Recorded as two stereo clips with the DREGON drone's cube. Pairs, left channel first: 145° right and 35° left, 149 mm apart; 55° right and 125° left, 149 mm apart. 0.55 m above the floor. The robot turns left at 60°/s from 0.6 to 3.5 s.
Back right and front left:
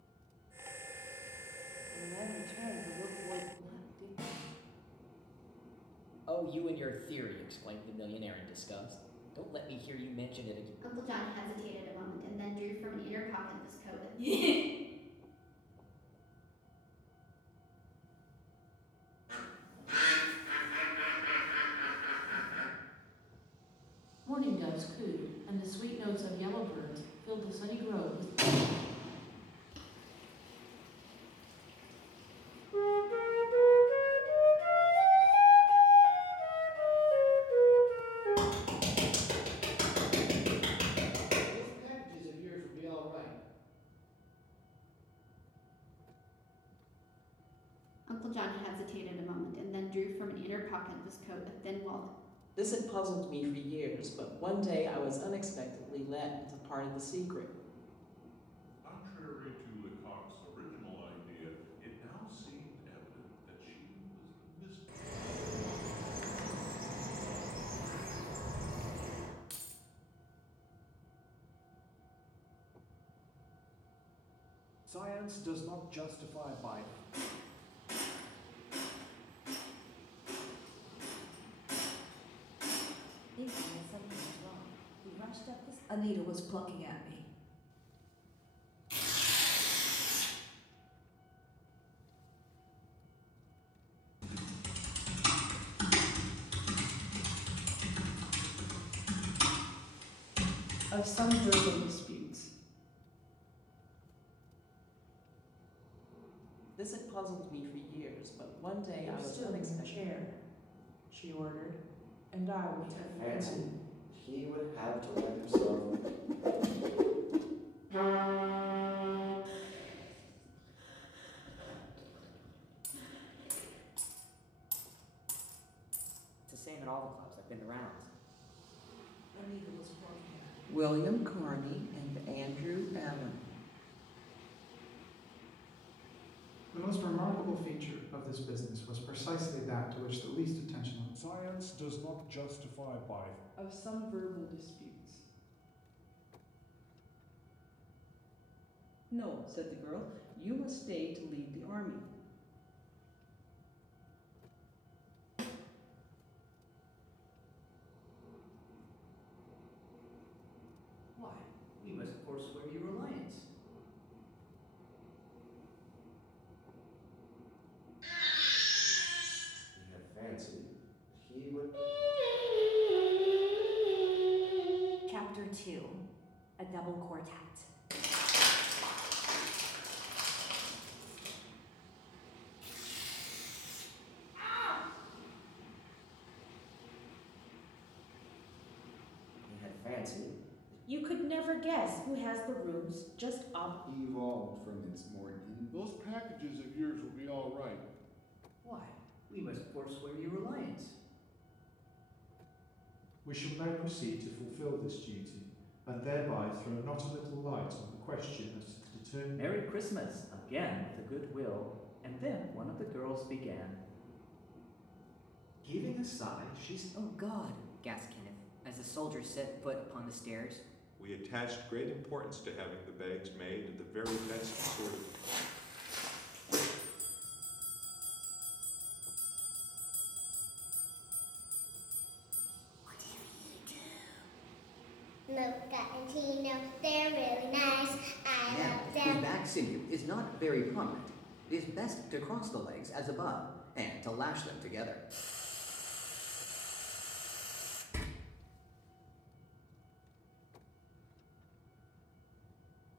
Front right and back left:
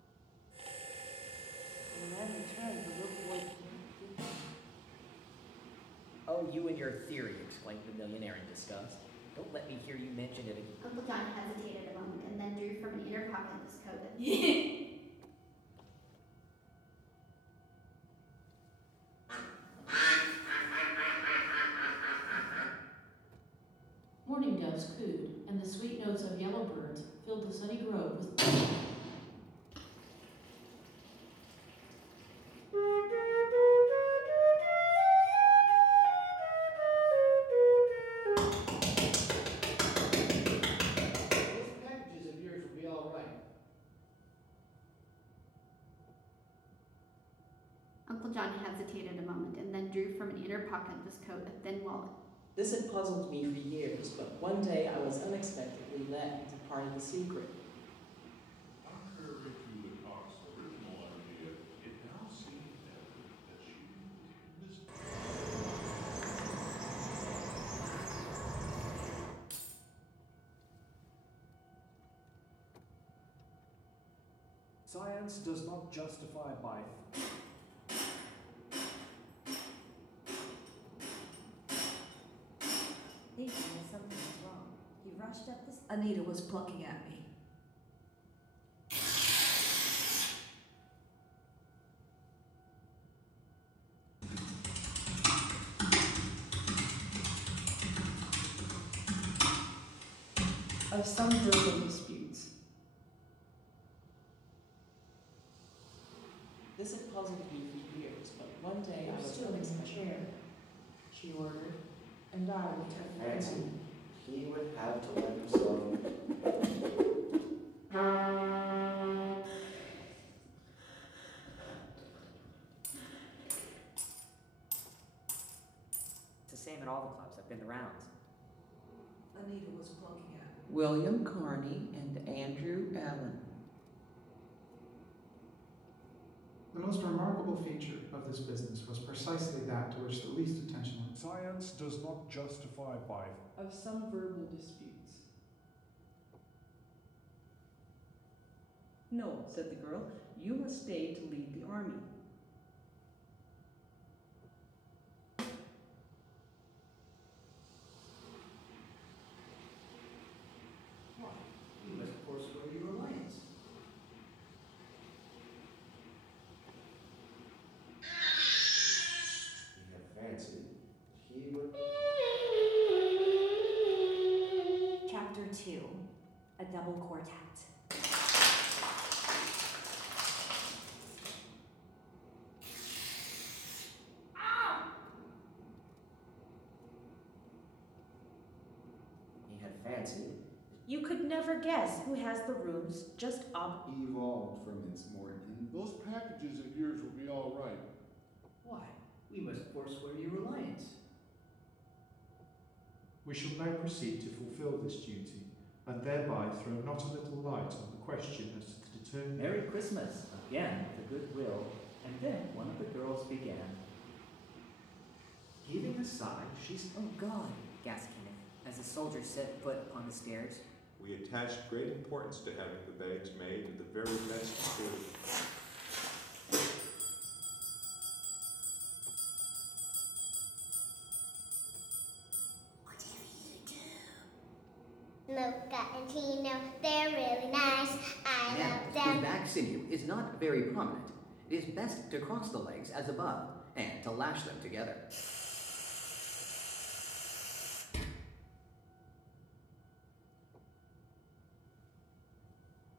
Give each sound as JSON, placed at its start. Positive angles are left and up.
{"t": 1.9, "sound": "a woman speaking", "azimuth_deg": 80, "distance_m": 0.9}
{"t": 4.2, "sound": "a snare drum", "azimuth_deg": 150, "distance_m": 2.0}
{"t": 6.3, "sound": "a man speaking", "azimuth_deg": -120, "distance_m": 0.7}
{"t": 10.8, "sound": "a woman speaking", "azimuth_deg": 60, "distance_m": 2.5}
{"t": 14.2, "sound": "a giggle", "azimuth_deg": 80, "distance_m": 3.0}
{"t": 19.3, "sound": "a bird", "azimuth_deg": 25, "distance_m": 2.0}
{"t": 24.3, "sound": "a woman speaking", "azimuth_deg": -20, "distance_m": 1.8}
{"t": 28.4, "sound": "an explosion", "azimuth_deg": -25, "distance_m": 0.9}
{"t": 29.7, "sound": "boiling", "azimuth_deg": 25, "distance_m": 1.9}
{"t": 32.7, "sound": "a flute", "azimuth_deg": 165, "distance_m": 0.9}
{"t": 38.4, "sound": "a clap", "azimuth_deg": 35, "distance_m": 2.5}
{"t": 41.5, "sound": "a man speaking", "azimuth_deg": 55, "distance_m": 1.6}
{"t": 48.1, "sound": "a woman speaking", "azimuth_deg": -160, "distance_m": 1.0}
{"t": 52.6, "sound": "a woman speaking", "azimuth_deg": 130, "distance_m": 1.7}
{"t": 58.8, "sound": "a man speaking", "azimuth_deg": 140, "distance_m": 3.0}
{"t": 64.9, "sound": "a bird", "azimuth_deg": 40, "distance_m": 0.9}
{"t": 69.5, "sound": "keys jangling", "azimuth_deg": 125, "distance_m": 0.9}
{"t": 74.9, "sound": "a man speaking", "azimuth_deg": -35, "distance_m": 0.8}
{"t": 77.1, "sound": "a rattle", "azimuth_deg": 145, "distance_m": 2.0}
{"t": 83.4, "sound": "a woman speaking", "azimuth_deg": 0, "distance_m": 0.8}
{"t": 85.9, "sound": "a woman speaking", "azimuth_deg": -160, "distance_m": 1.3}
{"t": 88.9, "sound": "tearing paper", "azimuth_deg": 160, "distance_m": 1.7}
{"t": 94.2, "sound": "typing on a keyboard", "azimuth_deg": -10, "distance_m": 1.5}
{"t": 100.9, "sound": "a woman speaking", "azimuth_deg": 170, "distance_m": 1.3}
{"t": 106.8, "sound": "a woman speaking", "azimuth_deg": -70, "distance_m": 1.1}
{"t": 109.0, "sound": "a woman speaking", "azimuth_deg": -25, "distance_m": 1.2}
{"t": 112.8, "sound": "a man speaking", "azimuth_deg": 80, "distance_m": 2.5}
{"t": 115.2, "sound": "a whoosh", "azimuth_deg": 65, "distance_m": 0.8}
{"t": 117.9, "sound": "a trumpet", "azimuth_deg": 50, "distance_m": 2.5}
{"t": 119.5, "sound": "whispering", "azimuth_deg": -5, "distance_m": 1.1}
{"t": 122.8, "sound": "a dropped coin", "azimuth_deg": -20, "distance_m": 1.0}
{"t": 126.5, "sound": "a man speaking", "azimuth_deg": 25, "distance_m": 0.8}
{"t": 129.3, "sound": "a woman speaking", "azimuth_deg": 70, "distance_m": 3.0}
{"t": 130.7, "sound": "a woman speaking", "azimuth_deg": 65, "distance_m": 0.8}
{"t": 136.7, "sound": "a man speaking", "azimuth_deg": 155, "distance_m": 1.8}
{"t": 141.2, "sound": "a man speaking", "azimuth_deg": -135, "distance_m": 0.8}
{"t": 143.6, "sound": "a woman speaking", "azimuth_deg": 130, "distance_m": 0.9}
{"t": 149.1, "sound": "a woman speaking", "azimuth_deg": 55, "distance_m": 0.8}
{"t": 155.4, "sound": "a snare drum", "azimuth_deg": 40, "distance_m": 0.6}
{"t": 161.2, "sound": "a man speaking", "azimuth_deg": 140, "distance_m": 3.0}
{"t": 168.0, "sound": "a baby crying", "azimuth_deg": 100, "distance_m": 3.0}
{"t": 169.8, "sound": "a man speaking", "azimuth_deg": 155, "distance_m": 2.5}
{"t": 171.7, "sound": "singing", "azimuth_deg": 40, "distance_m": 2.0}
{"t": 175.1, "sound": "a woman speaking", "azimuth_deg": 100, "distance_m": 1.3}
{"t": 177.9, "sound": "crumpling", "azimuth_deg": 55, "distance_m": 1.4}
{"t": 182.6, "sound": "tearing paper", "azimuth_deg": 120, "distance_m": 1.6}
{"t": 184.3, "sound": "a shout", "azimuth_deg": 45, "distance_m": 2.5}
{"t": 189.5, "sound": "a man speaking", "azimuth_deg": 155, "distance_m": 1.5}
{"t": 190.9, "sound": "a woman speaking", "azimuth_deg": 35, "distance_m": 1.0}
{"t": 193.9, "sound": "a man speaking", "azimuth_deg": -15, "distance_m": 1.3}
{"t": 195.7, "sound": "a man speaking", "azimuth_deg": 90, "distance_m": 0.7}
{"t": 198.6, "sound": "a man speaking", "azimuth_deg": -30, "distance_m": 1.2}
{"t": 203.2, "sound": "a man speaking", "azimuth_deg": -165, "distance_m": 1.3}
{"t": 209.3, "sound": "a man speaking", "azimuth_deg": 130, "distance_m": 0.8}
{"t": 215.6, "sound": "a man speaking", "azimuth_deg": 165, "distance_m": 1.6}
{"t": 216.9, "sound": "a man speaking", "azimuth_deg": -35, "distance_m": 0.7}
{"t": 221.0, "sound": "a man speaking", "azimuth_deg": -60, "distance_m": 0.8}
{"t": 224.1, "sound": "footsteps", "azimuth_deg": -50, "distance_m": 0.9}
{"t": 226.8, "sound": "a bell", "azimuth_deg": 80, "distance_m": 1.7}
{"t": 232.9, "sound": "whispering", "azimuth_deg": 155, "distance_m": 0.7}
{"t": 235.3, "sound": "singing", "azimuth_deg": 30, "distance_m": 0.7}
{"t": 238.5, "sound": "a man speaking", "azimuth_deg": -175, "distance_m": 0.8}
{"t": 245.1, "sound": "frying", "azimuth_deg": -95, "distance_m": 0.5}
{"t": 247.9, "sound": "a door slam", "azimuth_deg": -35, "distance_m": 0.6}